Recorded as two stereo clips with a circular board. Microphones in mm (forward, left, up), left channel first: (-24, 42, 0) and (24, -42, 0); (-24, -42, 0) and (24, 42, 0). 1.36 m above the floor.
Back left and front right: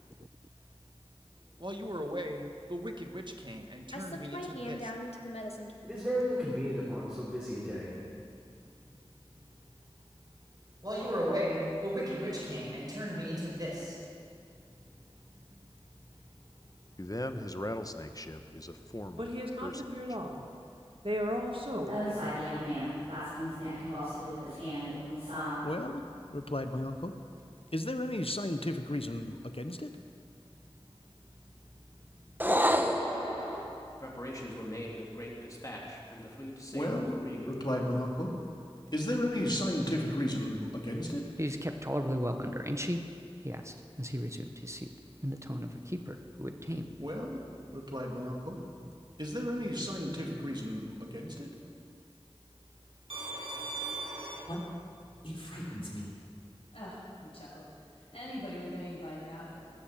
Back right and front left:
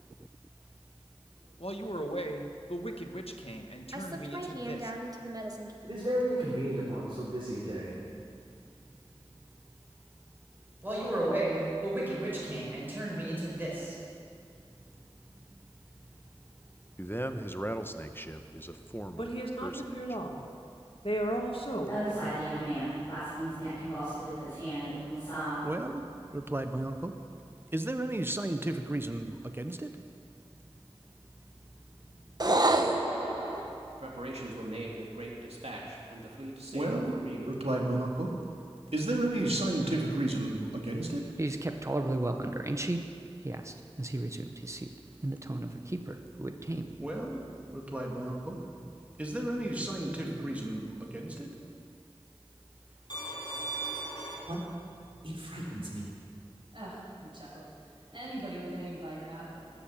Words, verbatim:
While you were away, the wicked witch came and turned me into this. I slipped my hand down into the medicine cabinet. It is very convenient upon so busy a day. While you were away, the wicked witch came and turned me into this. To them, his rattlesnake ship is a form But he has not been here long. They are all so. Other side of the young man, clasping his neck convulsively with his hand, and sobbed. Well, replied my uncle, is there any scientific reason against it? Preparations were made with great dispatch, and the fleet sailed. Well, replied my uncle, is there any scientific reason against it? He's kept tolerably well under, ain't she? He asked, as he resumed his seat, in the tone of a keeper who would tame. Well, replied my uncle, is there any scientific reason against it? What? It frightens me. Ah, you chuckled. Anybody would hang by that.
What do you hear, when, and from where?
1.6 s a man speaking: 100° right, 1.2 m
3.9 s a woman speaking: 115° left, 1.5 m
5.8 s a man speaking: 15° left, 3.5 m
10.8 s a man speaking: 10° right, 5 m
17.0 s a man speaking: 170° left, 0.7 m
19.2 s a woman speaking: 90° right, 1.7 m
21.9 s a woman speaking: 60° right, 7 m
25.6 s a man speaking: 125° left, 0.8 m
32.4 s a whoosh: 10° left, 0.9 m
33.9 s a man speaking: 65° left, 2.5 m
36.7 s a man speaking: 75° left, 2.0 m
41.4 s a man speaking: straight ahead, 0.9 m
47.0 s a man speaking: 15° right, 2 m
53.1 s a violin: 75° right, 3 m
54.5 s a man speaking: 90° left, 3.5 m
56.7 s a woman speaking: 100° left, 6 m